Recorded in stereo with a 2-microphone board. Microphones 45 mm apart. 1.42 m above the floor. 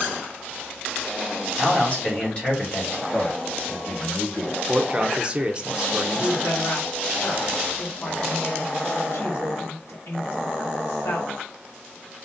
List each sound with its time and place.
1.6 s a man speaking: 25° left (ahead or behind), 2.5 m
3.1 s a man speaking: 80° left, 1.6 m
4.7 s a man speaking: 20° right (ahead or behind), 0.8 m
6.1 s a woman speaking: 85° left, 1.6 m